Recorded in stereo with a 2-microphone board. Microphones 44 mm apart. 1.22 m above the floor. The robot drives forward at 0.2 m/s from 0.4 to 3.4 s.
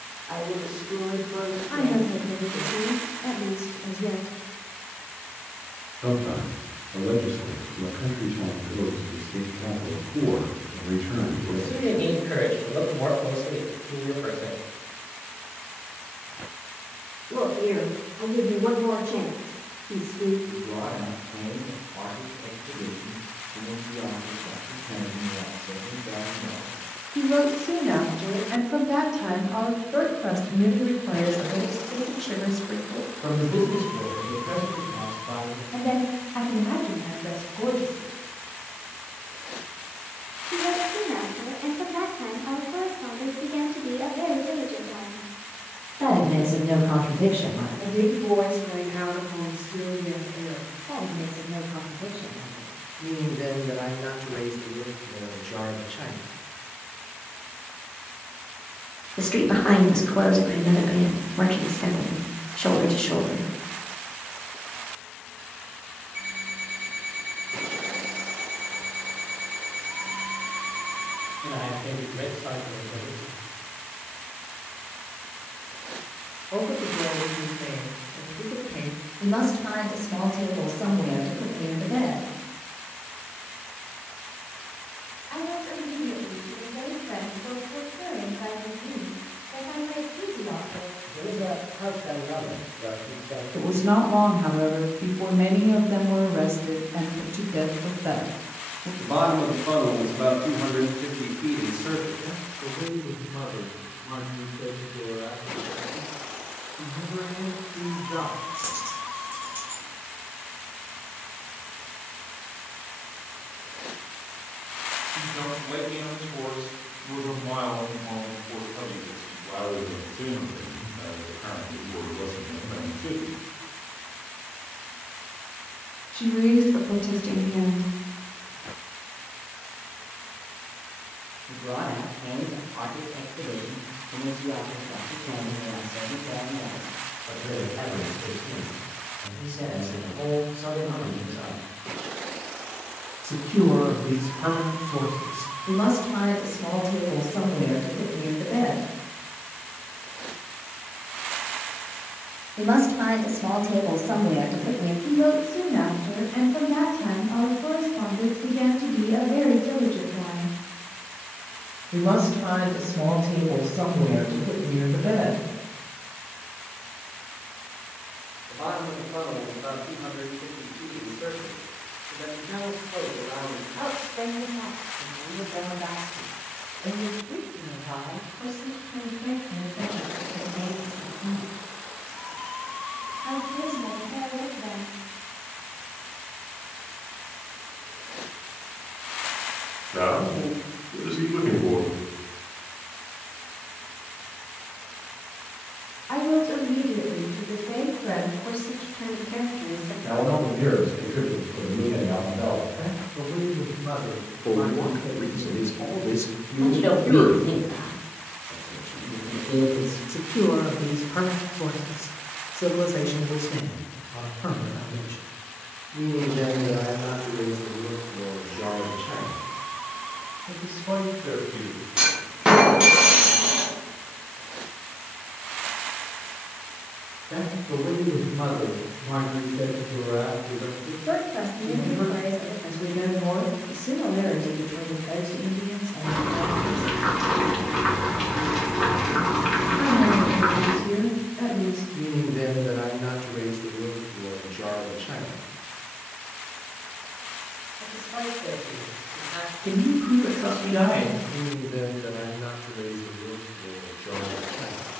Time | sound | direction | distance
0.3 | a woman speaking | 20° right (ahead or behind) | 0.8 m
1.7 | a woman speaking | 45° left (ahead or behind) | 0.6 m
6.0 | a man speaking | 60° right (ahead or behind) | 1.2 m
11.5 | a man speaking | 40° left (ahead or behind) | 1.2 m
17.3 | a woman speaking | 75° right (ahead or behind) | 1.9 m
20.5 | a man speaking | 55° right (ahead or behind) | 0.9 m
27.1 | a woman speaking | 15° right (ahead or behind) | 0.6 m
29.9 | a woman speaking | centre (ahead or behind) | 0.6 m
33.2 | a man speaking | 70° right (ahead or behind) | 1.5 m
35.7 | a woman speaking | 55° left (ahead or behind) | 0.7 m
40.5 | a woman speaking | 45° right (ahead or behind) | 0.6 m
46.0 | a woman speaking | 50° right (ahead or behind) | 1.1 m
47.8 | a woman speaking | 35° right (ahead or behind) | 1.2 m
50.9 | a woman speaking | 60° right (ahead or behind) | 0.7 m
53.0 | a man speaking | 5° left (ahead or behind) | 0.6 m
59.2 | a woman speaking | 15° left (ahead or behind) | 0.7 m
66.2 | an alarm clock | 55° right (ahead or behind) | 1.4 m
71.4 | a man speaking | 10° right (ahead or behind) | 0.9 m
76.5 | a woman speaking | 15° left (ahead or behind) | 0.7 m
79.2 | a woman speaking | 15° left (ahead or behind) | 1.0 m
85.3 | a woman speaking | 70° left (ahead or behind) | 0.9 m
91.1 | a man speaking | 85° right | 0.9 m
93.5 | a woman speaking | 70° right (ahead or behind) | 0.6 m
99.0 | a man speaking | 30° right (ahead or behind) | 0.7 m
102.2 | a man speaking | 10° left (ahead or behind) | 1.2 m
108.5 | a dropped coin | 50° right (ahead or behind) | 0.9 m
115.2 | a man speaking | 25° right (ahead or behind) | 1.0 m
119.5 | a man speaking | 60° left (ahead or behind) | 0.8 m
126.1 | a woman speaking | 30° left (ahead or behind) | 0.9 m
131.5 | a man speaking | 65° right (ahead or behind) | 0.8 m
137.3 | a man speaking | 60° right (ahead or behind) | 2.0 m
143.2 | a man speaking | 90° right | 0.9 m
145.7 | a woman speaking | 70° left (ahead or behind) | 1.0 m
152.6 | a woman speaking | 70° right (ahead or behind) | 0.6 m
155.0 | a woman speaking | 75° left (ahead or behind) | 1.0 m
161.9 | a woman speaking | 70° right (ahead or behind) | 0.5 m
168.5 | a man speaking | 70° right (ahead or behind) | 1.9 m
173.8 | a woman speaking | 75° right (ahead or behind) | 1.2 m
178.3 | a woman speaking | 10° left (ahead or behind) | 1.7 m
183.2 | a woman speaking | 25° left (ahead or behind) | 1.5 m
189.9 | a man speaking | 5° left (ahead or behind) | 1.0 m
196.1 | a woman speaking | 60° left (ahead or behind) | 0.9 m
198.4 | a woman speaking | 50° left (ahead or behind) | 0.8 m
200.0 | a man speaking | 25° right (ahead or behind) | 1.3 m
202.8 | a man speaking | 40° right (ahead or behind) | 1.8 m
204.4 | a man speaking | 75° left (ahead or behind) | 0.5 m
206.6 | a man speaking | 80° left | 0.7 m
210.1 | a man speaking | 80° left | 0.5 m
215.9 | a man speaking | 5° left (ahead or behind) | 1.0 m
220.5 | a man speaking | 60° right (ahead or behind) | 1.1 m
222.0 | a clunk | 20° right (ahead or behind) | 0.7 m
227.3 | a man speaking | 55° right (ahead or behind) | 1.5 m
231.1 | a woman speaking | 15° left (ahead or behind) | 0.8 m
232.6 | a woman speaking | 55° left (ahead or behind) | 0.5 m
236.0 | boiling | 5° right (ahead or behind) | 0.8 m
239.8 | a woman speaking | 35° left (ahead or behind) | 1.2 m
241.9 | a man speaking | 15° left (ahead or behind) | 0.7 m
247.8 | a man speaking | 25° right (ahead or behind) | 1.1 m
249.6 | a man speaking | 85° right | 1.5 m
251.3 | a man speaking | 70° left (ahead or behind) | 0.5 m